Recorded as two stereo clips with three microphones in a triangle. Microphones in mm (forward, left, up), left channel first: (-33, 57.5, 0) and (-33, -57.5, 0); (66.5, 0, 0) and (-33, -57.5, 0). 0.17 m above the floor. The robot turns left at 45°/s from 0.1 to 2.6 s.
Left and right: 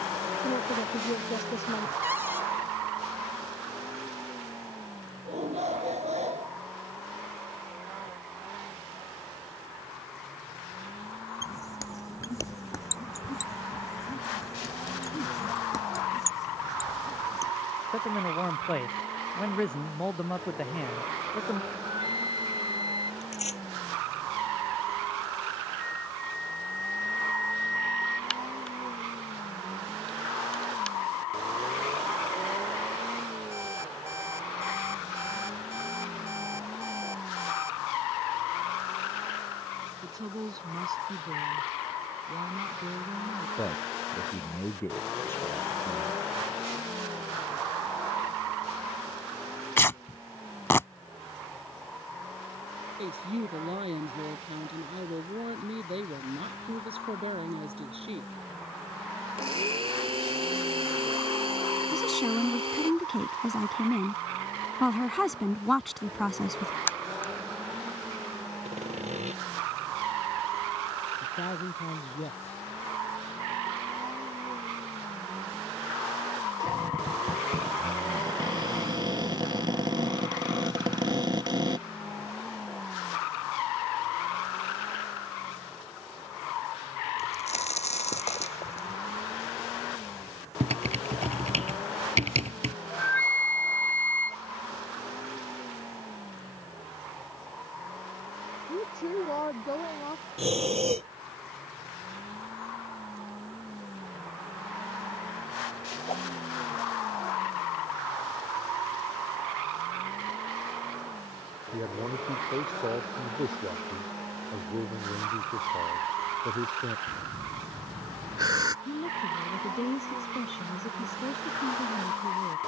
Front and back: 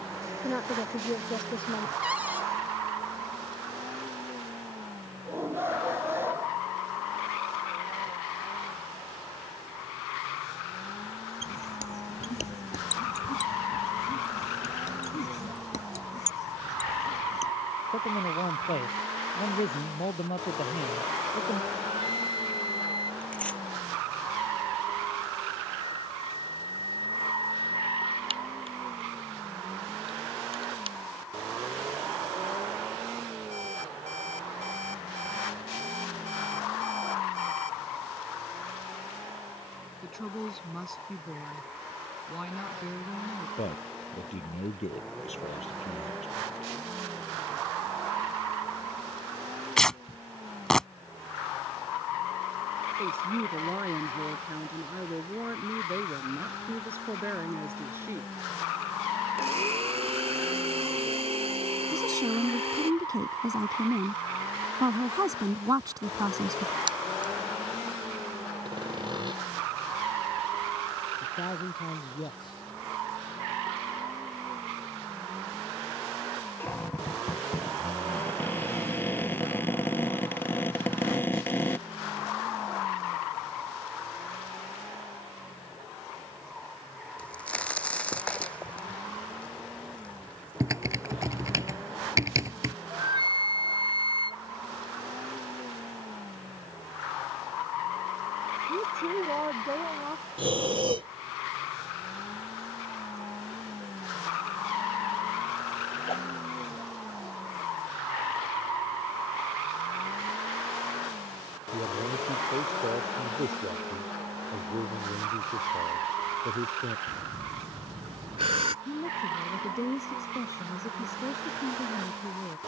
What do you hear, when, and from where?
0.4 s a woman speaking: 120° left; by 1.9 s 55° left
2.0 s a cupboard door: 95° right; by 2.5 s 115° right
5.2 s a shout: 80° right
11.4 s a squeak: 30° left
17.9 s a man speaking: 10° left
21.7 s a flute: 130° right
23.2 s tearing paper: 110° left
25.8 s a flute: 175° left
28.3 s a crack: 170° left
33.5 s an alarm clock: 155° right
40.0 s a woman speaking: 60° right
43.6 s a man speaking: 20° left
49.8 s tearing paper: 105° left
53.0 s a woman speaking: 85° right
59.4 s a blender: 125° right
61.9 s a woman speaking: straight behind
66.9 s a crack: 165° left
68.7 s sawing: 100° right
71.2 s a man speaking: 75° left
76.6 s a cupboard door: 40° right
87.2 s a crack: 110° left
90.6 s typing on a keyboard: 90° right
92.9 s a flute: 165° left
98.7 s a woman speaking: 145° left
100.4 s breathing: 110° right
106.1 s a whoosh: 60° left
111.7 s a man speaking: 140° right
117.1 s breathing: 135° right
118.8 s a woman speaking: 90° left